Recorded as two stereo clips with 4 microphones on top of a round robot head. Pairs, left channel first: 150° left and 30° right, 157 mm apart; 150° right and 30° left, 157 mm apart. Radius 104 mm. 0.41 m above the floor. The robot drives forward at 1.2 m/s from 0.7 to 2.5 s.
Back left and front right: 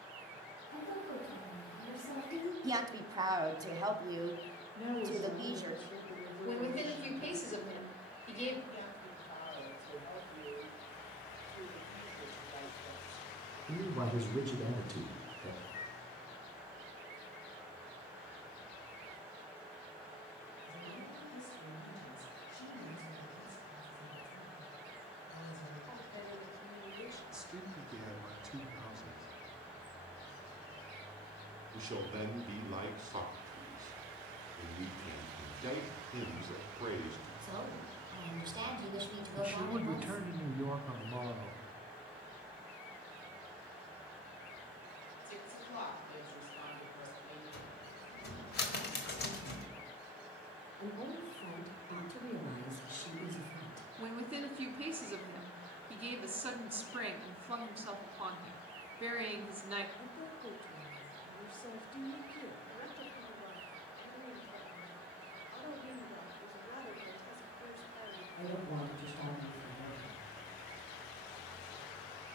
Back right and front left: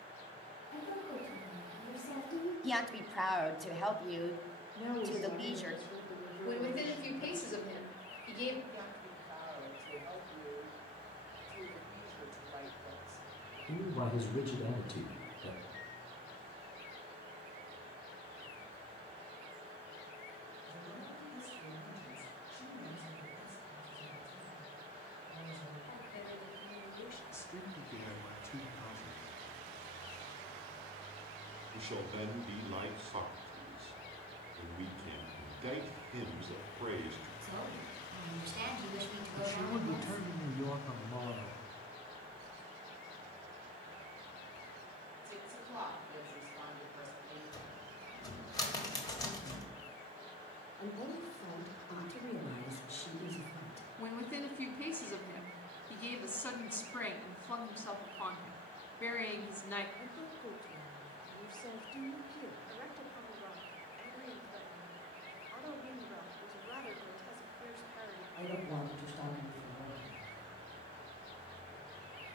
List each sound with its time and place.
0.7 s a woman speaking: 165° left, 3.5 m; by 2.5 s 170° left, 5.5 m
2.6 s a woman speaking: 60° right, 0.8 m
4.8 s a woman speaking: 175° left, 1.3 m
6.4 s a woman speaking: 175° right, 2.0 m
8.7 s a woman speaking: 105° left, 2.5 m
13.7 s a man speaking: 125° right, 1.3 m
15.6 s a microwave: 140° left, 4 m
20.7 s a woman speaking: 155° left, 5 m
25.9 s a woman speaking: 145° right, 1.6 m
27.3 s a man speaking: 110° right, 1.3 m
31.7 s a man speaking: 20° left, 1.2 m
37.4 s a woman speaking: 30° left, 1.3 m
39.4 s a man speaking: 105° right, 1.0 m
45.2 s a woman speaking: 110° left, 3.5 m
47.5 s a cupboard door: 145° left, 1.4 m
50.8 s a woman speaking: 170° left, 1.9 m
54.0 s a woman speaking: 95° right, 1.0 m
60.0 s a woman speaking: 170° left, 1.2 m
62.7 s a woman speaking: 125° left, 1.6 m
68.3 s a man speaking: 140° left, 3.5 m